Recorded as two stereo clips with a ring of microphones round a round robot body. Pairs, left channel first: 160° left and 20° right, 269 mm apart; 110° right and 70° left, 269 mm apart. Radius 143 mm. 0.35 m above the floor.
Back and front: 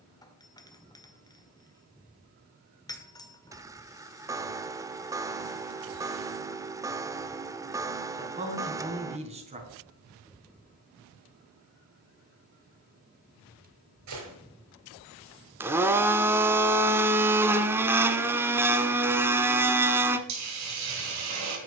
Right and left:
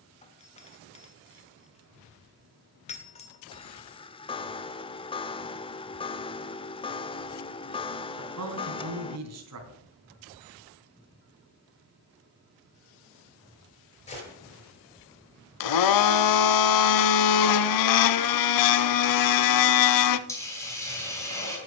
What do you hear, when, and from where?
0.2 s a doorbell: 145° right, 1.6 m
3.5 s a chime: 80° right, 0.9 m
8.2 s a man speaking: 45° left, 3 m
14.1 s a gunshot: 45° right, 7.5 m
15.6 s a blender: 105° right, 0.7 m
20.3 s a hiss: 35° right, 3.5 m